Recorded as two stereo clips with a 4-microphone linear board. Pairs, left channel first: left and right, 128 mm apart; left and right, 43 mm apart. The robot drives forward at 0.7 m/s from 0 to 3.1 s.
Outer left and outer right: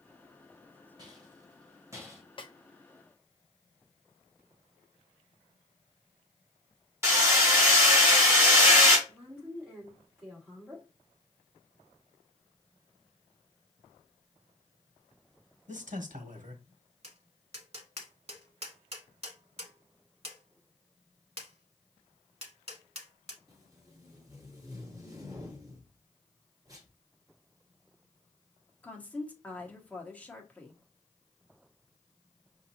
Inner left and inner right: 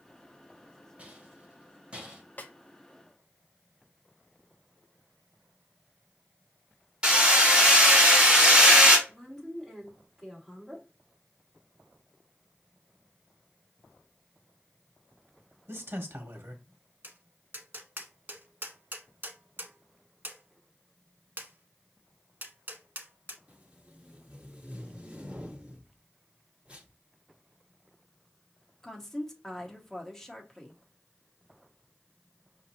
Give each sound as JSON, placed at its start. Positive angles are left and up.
{"t": 1.0, "sound": "a rattle", "side_deg": -30, "distance_m": 1.2}
{"t": 2.4, "sound": "a snare drum", "side_deg": 40, "distance_m": 0.6}
{"t": 7.0, "sound": "hammering", "side_deg": -20, "distance_m": 1.8}
{"t": 9.1, "sound": "a woman speaking", "side_deg": -5, "distance_m": 3.0}
{"t": 15.7, "sound": "a man speaking", "side_deg": -75, "distance_m": 1.1}
{"t": 17.0, "sound": "tapping", "side_deg": -55, "distance_m": 0.8}
{"t": 23.5, "sound": "tape being pulled", "side_deg": -30, "distance_m": 1.9}
{"t": 28.8, "sound": "a woman speaking", "side_deg": 10, "distance_m": 1.0}